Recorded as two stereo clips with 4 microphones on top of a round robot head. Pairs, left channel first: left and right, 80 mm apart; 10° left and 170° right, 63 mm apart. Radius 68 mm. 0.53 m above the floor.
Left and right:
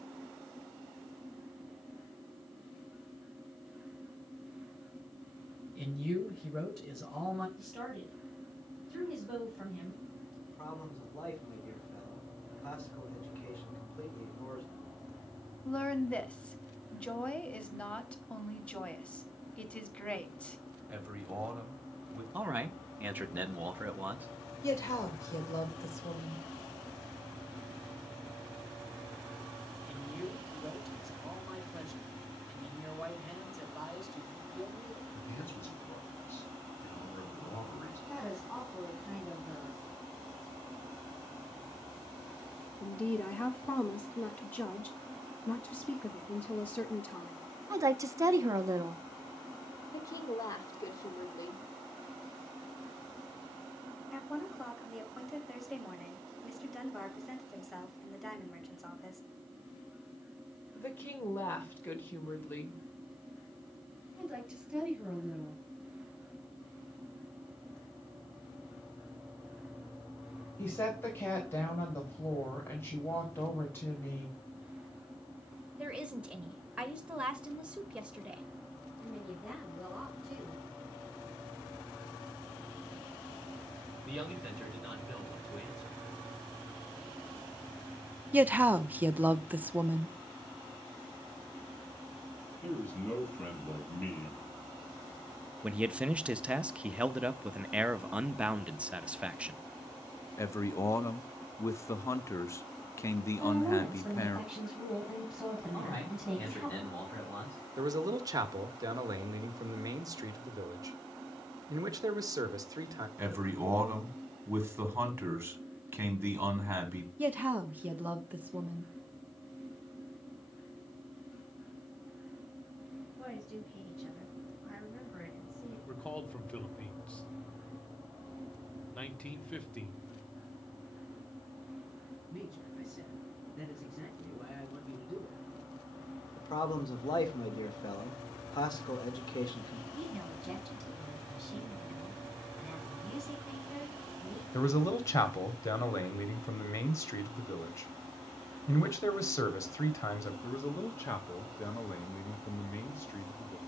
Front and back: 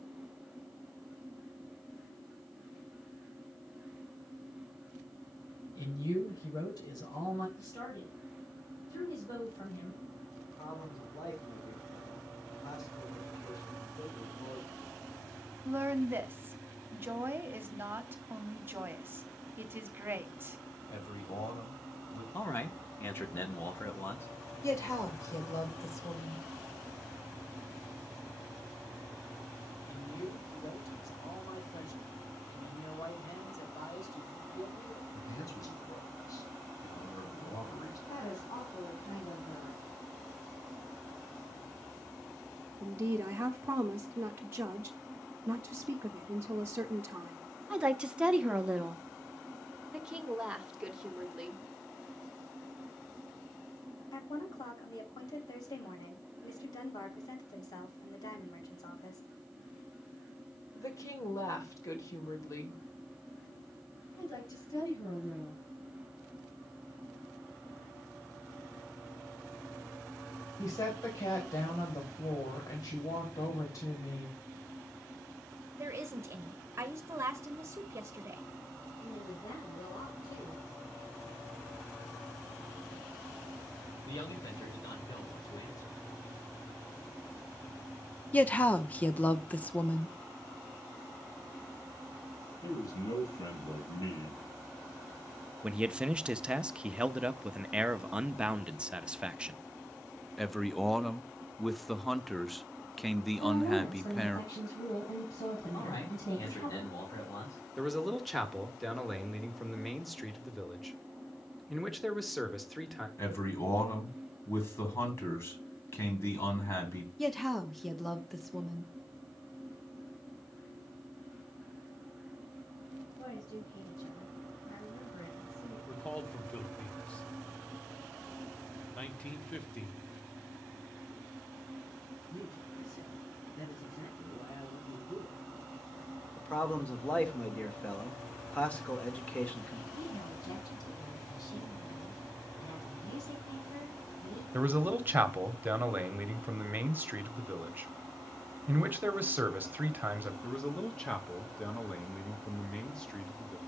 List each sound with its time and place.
5.8 s a man speaking: 5° left, 8 m
7.6 s a woman speaking: straight ahead, 4.5 m
10.4 s a man speaking: 20° left, 4 m
15.7 s a woman speaking: 160° left, 1.4 m
20.9 s a man speaking: 15° right, 3 m
22.3 s a man speaking: 30° right, 1.1 m
24.6 s a woman speaking: 40° left, 2.5 m
29.8 s a man speaking: straight ahead, 3 m
35.1 s a man speaking: 30° left, 3 m
38.1 s a woman speaking: 10° left, 4.5 m
42.8 s a woman speaking: 145° left, 1.0 m
47.7 s a woman speaking: 105° right, 1.0 m
49.9 s a woman speaking: 115° left, 1.5 m
54.1 s a woman speaking: straight ahead, 2.5 m
60.8 s a woman speaking: 30° left, 2.5 m
64.2 s a woman speaking: 10° right, 5.5 m
70.6 s a woman speaking: 30° left, 3.5 m
75.8 s a woman speaking: 160° right, 1.2 m
79.0 s a woman speaking: 5° left, 6.5 m
84.0 s a man speaking: straight ahead, 5 m
88.3 s a woman speaking: 35° right, 0.8 m
92.6 s a man speaking: 20° left, 6 m
95.6 s a man speaking: 135° right, 0.7 m
100.4 s a man speaking: 95° left, 0.7 m
103.4 s a woman speaking: 5° right, 4.5 m
105.7 s a man speaking: 25° left, 3.5 m
107.8 s a man speaking: 80° right, 1.3 m
113.2 s a man speaking: 30° right, 2.5 m
117.2 s a woman speaking: 75° right, 0.9 m
123.2 s a woman speaking: straight ahead, 7 m
125.9 s a man speaking: 40° left, 1.2 m
132.3 s a man speaking: 5° right, 7 m
136.4 s a man speaking: 75° left, 1.6 m
139.9 s a woman speaking: straight ahead, 5 m
144.5 s a man speaking: 135° left, 1.4 m
150.4 s a man speaking: 70° left, 1.1 m